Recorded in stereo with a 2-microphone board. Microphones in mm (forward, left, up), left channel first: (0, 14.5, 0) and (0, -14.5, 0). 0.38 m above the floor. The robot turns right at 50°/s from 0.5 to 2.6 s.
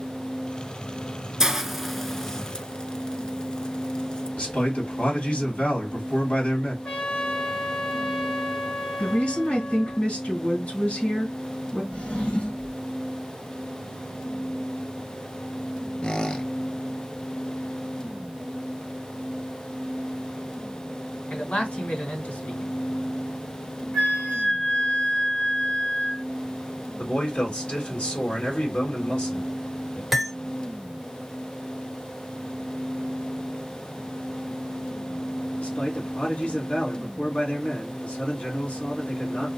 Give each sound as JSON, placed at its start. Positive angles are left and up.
{"t": 1.4, "sound": "a hiss", "side_deg": -25, "distance_m": 0.7}
{"t": 4.4, "sound": "a man speaking", "side_deg": 65, "distance_m": 3.0}
{"t": 6.8, "sound": "a trumpet", "side_deg": 60, "distance_m": 3.0}
{"t": 9.0, "sound": "a woman speaking", "side_deg": 55, "distance_m": 3.0}
{"t": 11.9, "sound": "a drawer", "side_deg": 50, "distance_m": 3.0}
{"t": 16.0, "sound": "a squeak", "side_deg": 40, "distance_m": 0.7}
{"t": 21.3, "sound": "a man speaking", "side_deg": 70, "distance_m": 3.0}
{"t": 23.9, "sound": "a flute", "side_deg": 70, "distance_m": 2.0}
{"t": 27.0, "sound": "a man speaking", "side_deg": 45, "distance_m": 2.0}
{"t": 30.1, "sound": "cutlery clinking", "side_deg": 0, "distance_m": 1.1}
{"t": 35.6, "sound": "a man speaking", "side_deg": 75, "distance_m": 3.5}